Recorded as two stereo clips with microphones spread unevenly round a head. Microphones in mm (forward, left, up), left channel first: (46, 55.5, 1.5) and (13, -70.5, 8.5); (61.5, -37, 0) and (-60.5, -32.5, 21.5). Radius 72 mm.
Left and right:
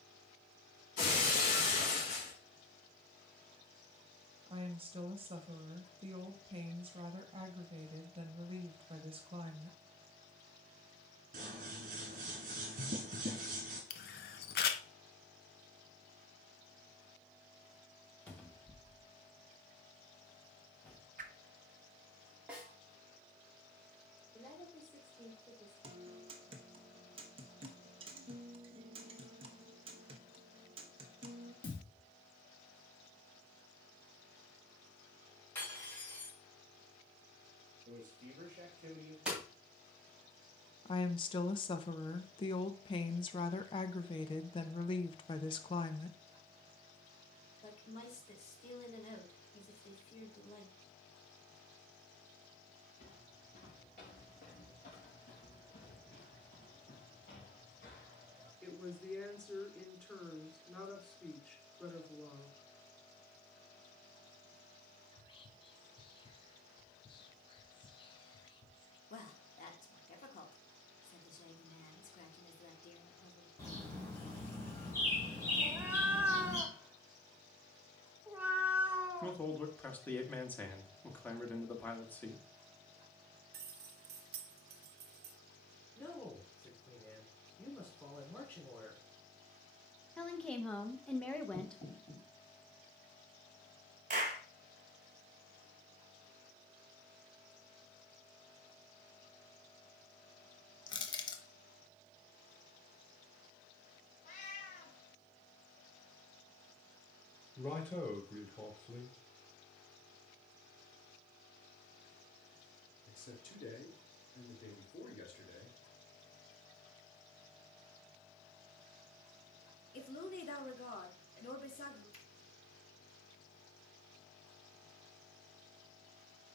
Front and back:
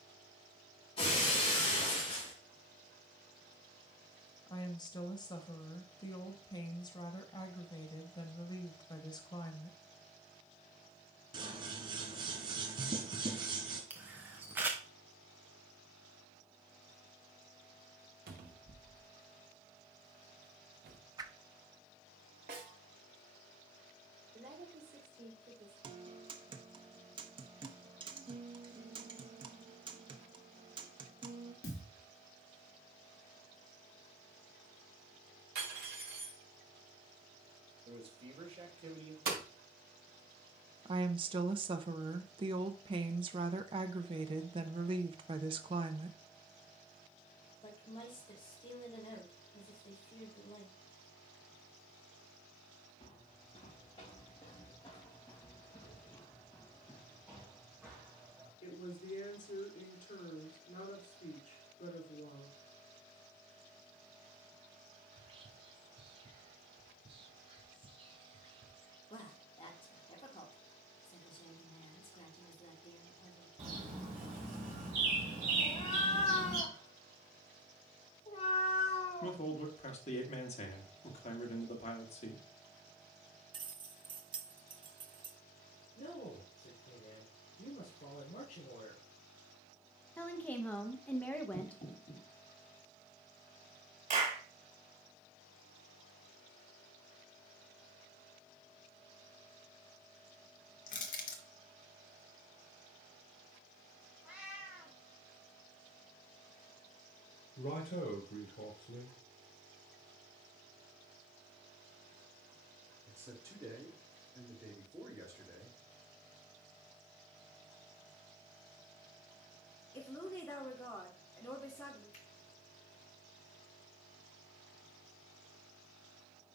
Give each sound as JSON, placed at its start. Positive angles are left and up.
{"t": 1.0, "sound": "breaking glass", "azimuth_deg": 55, "distance_m": 4.0}
{"t": 4.5, "sound": "a woman speaking", "azimuth_deg": -55, "distance_m": 1.0}
{"t": 11.3, "sound": "scissors", "azimuth_deg": -140, "distance_m": 2.5}
{"t": 13.9, "sound": "a camera shutter", "azimuth_deg": 100, "distance_m": 0.7}
{"t": 18.3, "sound": "a cupboard door", "azimuth_deg": 155, "distance_m": 0.9}
{"t": 21.2, "sound": "a whoosh", "azimuth_deg": -120, "distance_m": 0.7}
{"t": 22.5, "sound": "a snare drum", "azimuth_deg": 175, "distance_m": 1.9}
{"t": 24.3, "sound": "a woman speaking", "azimuth_deg": 160, "distance_m": 3.0}
{"t": 25.8, "sound": "a guitar", "azimuth_deg": -140, "distance_m": 0.8}
{"t": 31.6, "sound": "a thud", "azimuth_deg": 20, "distance_m": 2.5}
{"t": 35.5, "sound": "cutlery clinking", "azimuth_deg": 150, "distance_m": 2.5}
{"t": 37.9, "sound": "a man speaking", "azimuth_deg": -140, "distance_m": 1.4}
{"t": 39.2, "sound": "hammering", "azimuth_deg": 170, "distance_m": 3.0}
{"t": 40.9, "sound": "a woman speaking", "azimuth_deg": 120, "distance_m": 0.6}
{"t": 47.6, "sound": "a woman speaking", "azimuth_deg": 50, "distance_m": 3.0}
{"t": 53.0, "sound": "footsteps", "azimuth_deg": 55, "distance_m": 5.0}
{"t": 58.6, "sound": "a woman speaking", "azimuth_deg": -5, "distance_m": 2.5}
{"t": 65.1, "sound": "whispering", "azimuth_deg": 125, "distance_m": 0.8}
{"t": 69.1, "sound": "a woman speaking", "azimuth_deg": 50, "distance_m": 1.8}
{"t": 73.6, "sound": "a bird", "azimuth_deg": 145, "distance_m": 2.5}
{"t": 75.6, "sound": "a cat meowing", "azimuth_deg": -35, "distance_m": 0.8}
{"t": 79.2, "sound": "a man speaking", "azimuth_deg": 0, "distance_m": 1.4}
{"t": 83.5, "sound": "keys jangling", "azimuth_deg": -130, "distance_m": 0.8}
{"t": 86.0, "sound": "a man speaking", "azimuth_deg": 0, "distance_m": 3.0}
{"t": 90.2, "sound": "a woman speaking", "azimuth_deg": 15, "distance_m": 0.6}
{"t": 91.5, "sound": "knocking", "azimuth_deg": 45, "distance_m": 5.5}
{"t": 94.1, "sound": "a clap", "azimuth_deg": -145, "distance_m": 2.0}
{"t": 100.9, "sound": "crushing", "azimuth_deg": 25, "distance_m": 1.0}
{"t": 104.2, "sound": "a cat meowing", "azimuth_deg": 105, "distance_m": 1.2}
{"t": 107.6, "sound": "a man speaking", "azimuth_deg": 0, "distance_m": 3.5}
{"t": 113.1, "sound": "a man speaking", "azimuth_deg": 105, "distance_m": 2.0}
{"t": 119.9, "sound": "a woman speaking", "azimuth_deg": 70, "distance_m": 1.8}
{"t": 122.1, "sound": "a finger snap", "azimuth_deg": 40, "distance_m": 5.0}